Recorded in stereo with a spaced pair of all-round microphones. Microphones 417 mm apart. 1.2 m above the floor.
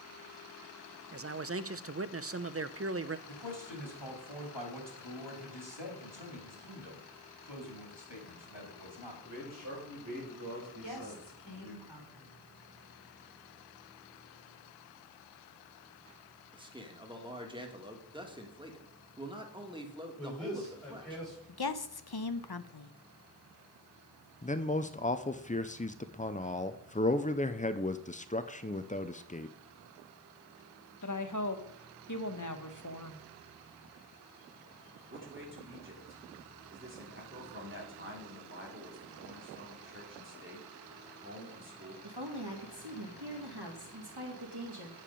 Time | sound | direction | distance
1.1 | a man speaking | 35° right (ahead or behind) | 0.5 m
3.3 | a man speaking | 85° left | 3 m
9.2 | a man speaking | 40° right (ahead or behind) | 6 m
10.7 | a woman speaking | 80° left | 3.5 m
16.5 | a man speaking | 10° right (ahead or behind) | 1.7 m
20.2 | a man speaking | centre (ahead or behind) | 7.5 m
21.5 | a woman speaking | 60° left (ahead or behind) | 0.7 m
24.4 | a man speaking | 20° left (ahead or behind) | 0.5 m
31.0 | a woman speaking | 45° left (ahead or behind) | 1.2 m
35.1 | a man speaking | 30° right (ahead or behind) | 4 m
42.0 | a woman speaking | 70° right (ahead or behind) | 1.5 m